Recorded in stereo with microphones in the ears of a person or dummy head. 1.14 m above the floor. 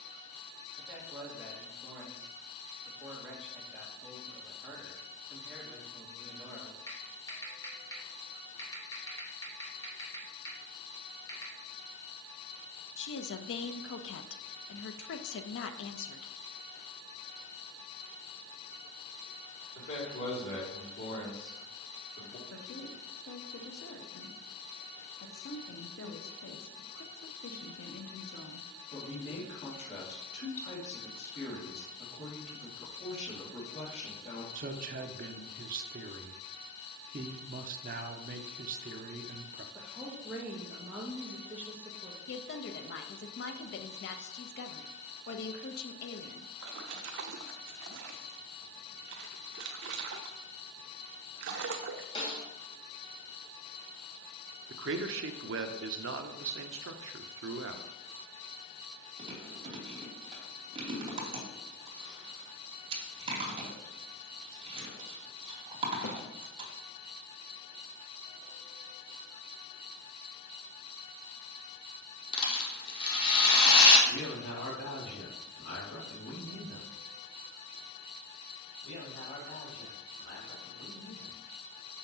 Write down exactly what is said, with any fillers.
The fact was that in Florence, the Ford wrench had got hold of it harder compared with Leonora. She is a vain coquette, and her tricks have not answered. The fact was that in Florence, the But you tried to desert him. At something Philip's face, a quick suspicion came into his own. But we may contrast two types of experience according to the proportion of reflection. Now, such had been his theory. He must now make his theory and practice. The hope reigned among his official support. He had thundered at Mike as if Mike had been His Majesty's government, or the encroaching alien. The crater-shaped web is not of the same structure throughout. We haven't had our baths yet, and I reckon we need them. We haven't had our baths yet, and I reckon we need them.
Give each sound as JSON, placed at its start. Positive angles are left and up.
{"t": 0.8, "sound": "a man speaking", "side_deg": 0, "distance_m": 2.5}
{"t": 6.9, "sound": "typing on a keyboard", "side_deg": 25, "distance_m": 2.5}
{"t": 13.0, "sound": "a woman speaking", "side_deg": 80, "distance_m": 0.6}
{"t": 19.8, "sound": "a man speaking", "side_deg": 85, "distance_m": 2.0}
{"t": 22.5, "sound": "a woman speaking", "side_deg": 75, "distance_m": 1.1}
{"t": 28.9, "sound": "a man speaking", "side_deg": 40, "distance_m": 2.5}
{"t": 34.5, "sound": "a man speaking", "side_deg": -45, "distance_m": 0.6}
{"t": 39.8, "sound": "a woman speaking", "side_deg": -5, "distance_m": 1.5}
{"t": 42.3, "sound": "a woman speaking", "side_deg": 70, "distance_m": 0.6}
{"t": 46.6, "sound": "a splash", "side_deg": -70, "distance_m": 0.6}
{"t": 52.1, "sound": "a snare drum", "side_deg": 35, "distance_m": 1.8}
{"t": 54.7, "sound": "a man speaking", "side_deg": -70, "distance_m": 0.6}
{"t": 59.2, "sound": "chewing", "side_deg": -25, "distance_m": 2.5}
{"t": 66.0, "sound": "a snare drum", "side_deg": 70, "distance_m": 0.8}
{"t": 72.3, "sound": "a rattle", "side_deg": 35, "distance_m": 1.5}
{"t": 74.1, "sound": "a man speaking", "side_deg": 55, "distance_m": 2.5}
{"t": 78.8, "sound": "a man speaking", "side_deg": 70, "distance_m": 3.0}